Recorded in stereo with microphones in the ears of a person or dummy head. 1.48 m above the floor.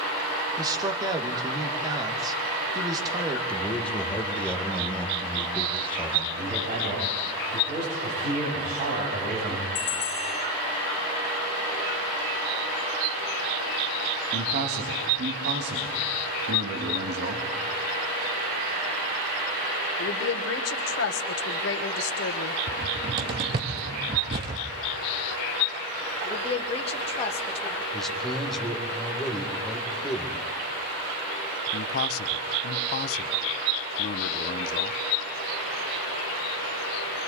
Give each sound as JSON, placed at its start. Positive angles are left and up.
{"t": 0.6, "sound": "a man speaking", "side_deg": -20, "distance_m": 1.7}
{"t": 3.5, "sound": "a man speaking", "side_deg": 10, "distance_m": 2.0}
{"t": 6.3, "sound": "a man speaking", "side_deg": -50, "distance_m": 8.5}
{"t": 9.8, "sound": "a bell", "side_deg": 40, "distance_m": 1.8}
{"t": 14.3, "sound": "a man speaking", "side_deg": -65, "distance_m": 2.0}
{"t": 20.0, "sound": "a woman speaking", "side_deg": 80, "distance_m": 1.5}
{"t": 22.7, "sound": "a cupboard door", "side_deg": -25, "distance_m": 0.9}
{"t": 26.2, "sound": "a woman speaking", "side_deg": 40, "distance_m": 2.0}
{"t": 27.9, "sound": "a man speaking", "side_deg": 0, "distance_m": 2.0}
{"t": 31.7, "sound": "a man speaking", "side_deg": 60, "distance_m": 0.8}